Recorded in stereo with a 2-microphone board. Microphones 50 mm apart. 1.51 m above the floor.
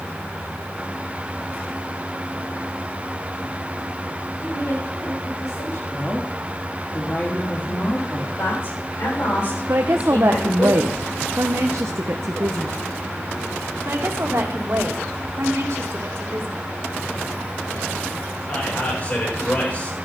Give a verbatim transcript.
But at last, but I guess all that can wait. I'm anxious to get to business. But I guess all that can wait. I'm anxious to get to business. I have said it thrice.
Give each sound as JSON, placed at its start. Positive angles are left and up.
{"t": 4.4, "sound": "a woman speaking", "side_deg": 80, "distance_m": 9.0}
{"t": 5.9, "sound": "a woman speaking", "side_deg": 25, "distance_m": 3.5}
{"t": 8.4, "sound": "a man speaking", "side_deg": 50, "distance_m": 7.5}
{"t": 9.7, "sound": "a woman speaking", "side_deg": -70, "distance_m": 1.0}
{"t": 13.8, "sound": "a woman speaking", "side_deg": -55, "distance_m": 2.5}
{"t": 18.5, "sound": "a man speaking", "side_deg": 35, "distance_m": 7.0}